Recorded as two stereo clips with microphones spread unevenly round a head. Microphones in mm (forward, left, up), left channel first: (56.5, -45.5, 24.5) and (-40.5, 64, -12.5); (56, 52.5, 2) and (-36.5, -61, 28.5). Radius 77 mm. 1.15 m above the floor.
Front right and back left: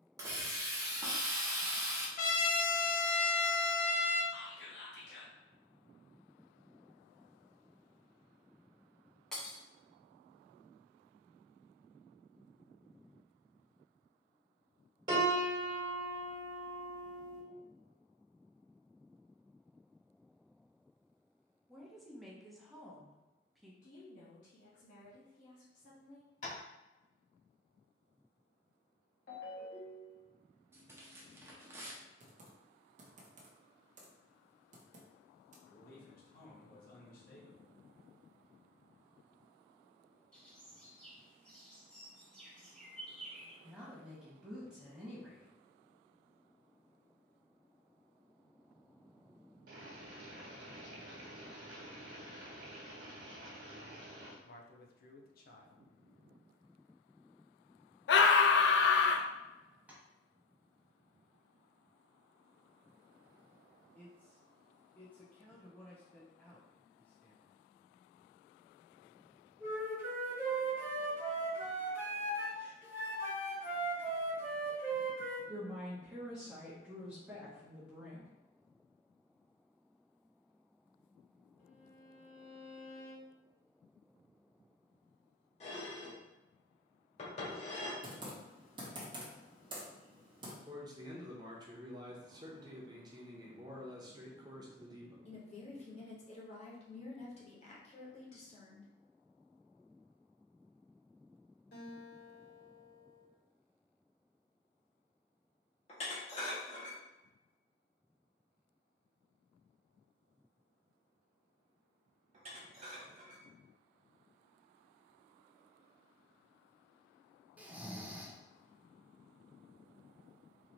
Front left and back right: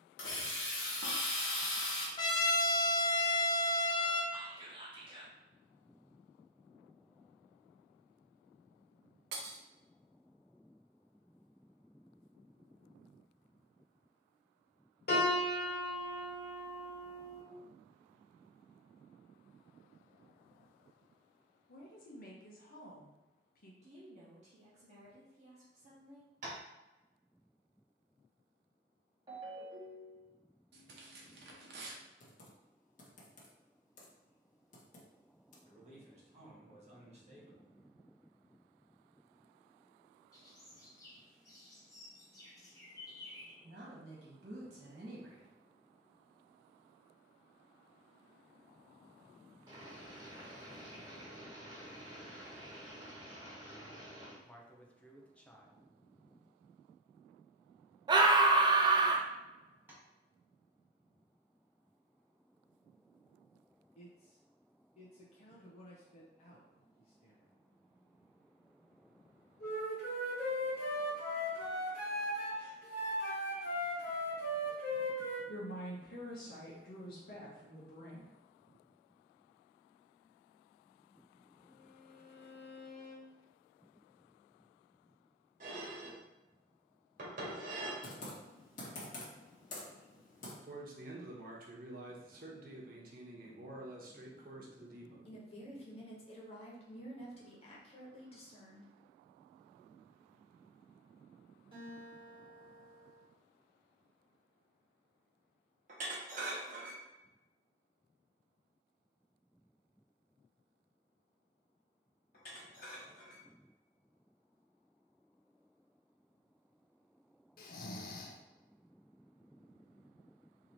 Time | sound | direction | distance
0.2 | a hiss | 60° left | 1.3 m
2.2 | a trumpet | 10° right | 0.7 m
4.3 | whispering | 70° right | 1.2 m
9.3 | breaking glass | 130° right | 0.6 m
15.1 | a piano | 75° left | 1.5 m
21.7 | a woman speaking | 50° left | 0.9 m
23.8 | a woman speaking | 90° right | 0.9 m
26.4 | tapping | 90° right | 1.5 m
29.3 | a ringtone | 70° right | 1.3 m
30.7 | tearing paper | 150° right | 0.7 m
32.2 | typing on a keyboard | 90° left | 0.8 m
35.6 | a man speaking | 80° right | 1.4 m
40.3 | a bird | 10° right | 1.0 m
43.6 | a woman speaking | 145° right | 1.1 m
49.7 | boiling | 170° left | 1.4 m
54.4 | a man speaking | 25° right | 0.7 m
58.1 | a scream | 65° right | 0.5 m
59.9 | tapping | 125° right | 1.0 m
64.0 | a man speaking | 40° left | 0.7 m
69.6 | a flute | 60° left | 1.4 m
75.5 | a woman speaking | 55° left | 1.0 m
81.6 | a violin | 35° right | 1.0 m
85.6 | dishes clattering | 95° right | 1.4 m
88.0 | typing on a keyboard | 80° left | 1.1 m
90.6 | a man speaking | 165° right | 0.9 m
95.2 | a woman speaking | straight ahead | 1.4 m
101.7 | a guitar | 75° right | 1.8 m
105.9 | dishes clattering | 95° right | 1.0 m
112.3 | dishes clattering | 85° left | 1.5 m
117.6 | snoring | 60° left | 0.5 m